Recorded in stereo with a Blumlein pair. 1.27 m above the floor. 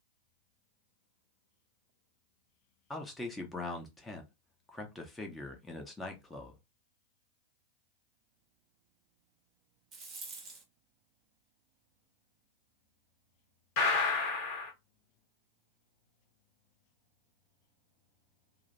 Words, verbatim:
Out of Stacy Brown's tent crept a figure in its nightclothes.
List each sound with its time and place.
2.9 s a man speaking: 10° left, 0.9 m
9.9 s a rattle: 25° right, 0.9 m
13.8 s a gunshot: 40° left, 1.2 m